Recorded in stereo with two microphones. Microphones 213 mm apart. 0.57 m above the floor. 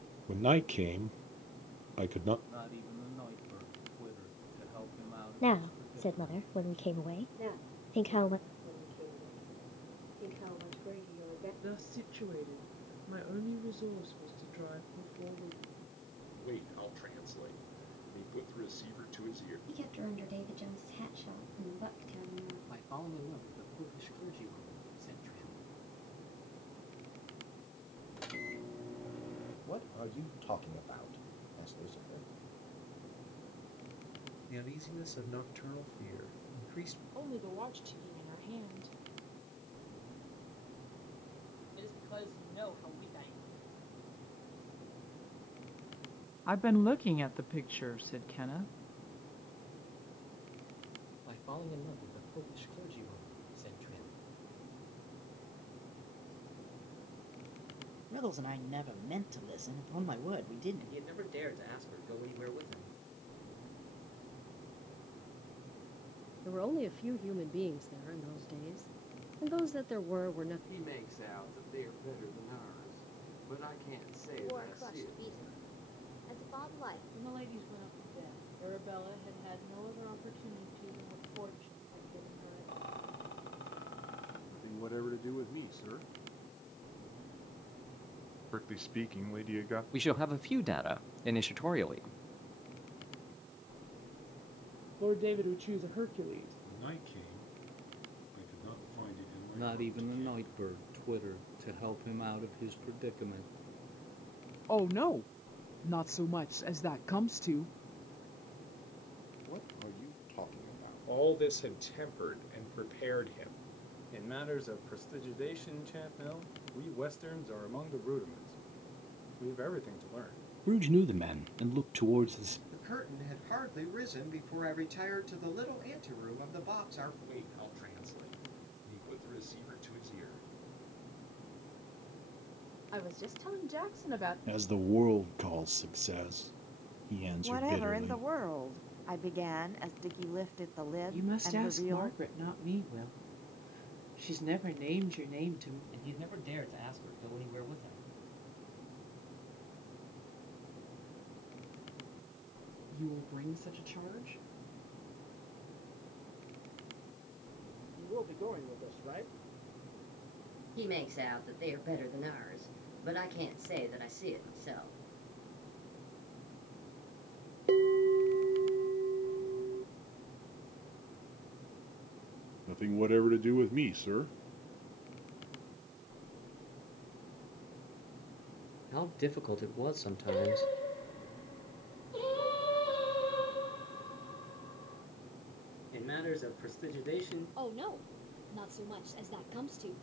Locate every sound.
0.3 s a man speaking: 35° right (ahead or behind), 0.8 m
2.5 s a man speaking: 10° right (ahead or behind), 3 m
5.4 s a woman speaking: 30° left (ahead or behind), 0.7 m
7.4 s a woman speaking: 35° right (ahead or behind), 3.5 m
11.6 s a woman speaking: 70° right (ahead or behind), 1.9 m
16.4 s a man speaking: 80° left, 3.5 m
19.7 s a woman speaking: 35° right (ahead or behind), 6 m
22.7 s a man speaking: 5° left (ahead or behind), 6 m
28.2 s a microwave: 5° left (ahead or behind), 1.9 m
29.7 s a man speaking: 30° left (ahead or behind), 2.5 m
34.5 s a man speaking: 55° left (ahead or behind), 2.5 m
37.1 s a woman speaking: 25° right (ahead or behind), 2.0 m
41.8 s a man speaking: 20° left (ahead or behind), 5 m
46.5 s a woman speaking: 5° left (ahead or behind), 0.7 m
51.3 s a man speaking: 25° left (ahead or behind), 2 m
58.1 s a man speaking: 35° right (ahead or behind), 1.3 m
60.8 s a man speaking: 65° right (ahead or behind), 3 m
66.5 s a woman speaking: 5° right (ahead or behind), 0.8 m
70.7 s a woman speaking: 15° left (ahead or behind), 4.5 m
74.4 s a woman speaking: 20° left (ahead or behind), 2 m
77.1 s a woman speaking: 30° right (ahead or behind), 2.5 m
82.7 s a rattle: 60° left (ahead or behind), 3 m
84.5 s a man speaking: 20° left (ahead or behind), 1.1 m
88.5 s a man speaking: 5° right (ahead or behind), 1.1 m
89.9 s a man speaking: centre (ahead or behind), 0.8 m
95.0 s a woman speaking: 30° right (ahead or behind), 1.2 m
96.7 s a man speaking: 80° left, 3.5 m
99.5 s a man speaking: 45° right (ahead or behind), 1.1 m
104.7 s a woman speaking: 15° left (ahead or behind), 0.6 m
109.5 s a man speaking: 40° left (ahead or behind), 1.5 m
111.1 s a man speaking: 55° left (ahead or behind), 1.9 m
114.1 s a man speaking: 5° left (ahead or behind), 1.6 m
120.7 s a man speaking: 30° right (ahead or behind), 0.9 m
122.7 s a man speaking: 50° right (ahead or behind), 4 m
127.3 s a man speaking: 70° right (ahead or behind), 3.5 m
132.9 s a woman speaking: 15° right (ahead or behind), 2.0 m
134.5 s a man speaking: 30° right (ahead or behind), 0.7 m
137.4 s a woman speaking: 10° right (ahead or behind), 0.7 m
141.1 s a woman speaking: 45° right (ahead or behind), 1.8 m
145.9 s a man speaking: 35° right (ahead or behind), 5.5 m
152.9 s a woman speaking: 45° right (ahead or behind), 5.5 m
158.0 s a man speaking: 30° right (ahead or behind), 1.7 m
160.8 s a woman speaking: 55° right (ahead or behind), 4 m
167.7 s a bell: 55° right (ahead or behind), 0.5 m
172.7 s a man speaking: 40° right (ahead or behind), 0.9 m
178.9 s a man speaking: 50° left (ahead or behind), 1.4 m
180.3 s singing: 20° left (ahead or behind), 5 m
185.9 s a man speaking: 70° left (ahead or behind), 3.5 m
187.6 s a woman speaking: 25° right (ahead or behind), 1.8 m